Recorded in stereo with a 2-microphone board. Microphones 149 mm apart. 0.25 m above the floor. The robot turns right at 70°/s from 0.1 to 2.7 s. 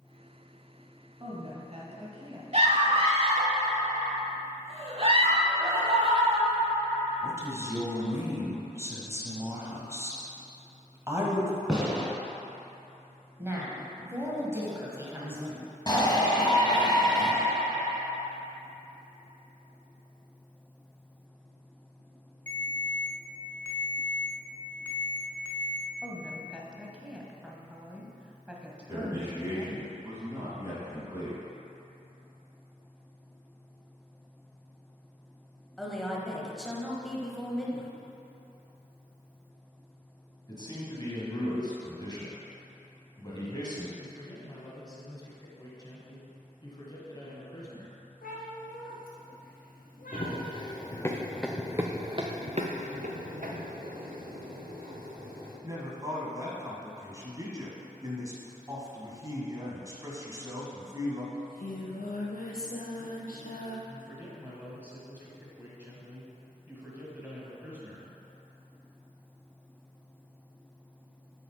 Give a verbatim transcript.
What is your name? Said Simorgos. I will. Now, there the difficulty comes in. Oh no, Patrick, I can't. I'm following. I've got to. Their initiation was not yet complete. Only I beg, it shall not be before midnight. It seemed to be in Ruiz's condition, but he hastened. You forget my love sins you take away gently. You forget that I am a prisoner. Never thought of that complication, did you? In this awful bohemia, express yourself and feel like you are the sunshine.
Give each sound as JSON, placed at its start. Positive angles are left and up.
{"t": 1.2, "sound": "a woman speaking", "azimuth_deg": -130, "distance_m": 1.6}
{"t": 2.5, "sound": "a scream", "side_deg": -45, "distance_m": 1.9}
{"t": 7.2, "sound": "a woman speaking", "side_deg": -20, "distance_m": 1.3}
{"t": 11.7, "sound": "a gunshot", "side_deg": -5, "distance_m": 1.8}
{"t": 13.4, "sound": "a woman speaking", "side_deg": -15, "distance_m": 1.4}
{"t": 15.9, "sound": "a shout", "side_deg": 30, "distance_m": 1.7}
{"t": 22.5, "sound": "a ringtone", "side_deg": 15, "distance_m": 1.1}
{"t": 26.0, "sound": "a woman speaking", "side_deg": -5, "distance_m": 1.1}
{"t": 28.9, "sound": "a man speaking", "side_deg": -15, "distance_m": 2.5}
{"t": 35.8, "sound": "a woman speaking", "side_deg": 0, "distance_m": 1.2}
{"t": 40.5, "sound": "a man speaking", "side_deg": 30, "distance_m": 1.9}
{"t": 44.0, "sound": "a man speaking", "side_deg": 30, "distance_m": 1.5}
{"t": 48.2, "sound": "a cat meowing", "side_deg": 80, "distance_m": 1.8}
{"t": 50.1, "sound": "running footsteps", "side_deg": 40, "distance_m": 1.6}
{"t": 55.6, "sound": "a man speaking", "side_deg": -25, "distance_m": 1.5}
{"t": 61.3, "sound": "singing", "side_deg": 80, "distance_m": 1.4}
{"t": 63.9, "sound": "a man speaking", "side_deg": -10, "distance_m": 1.5}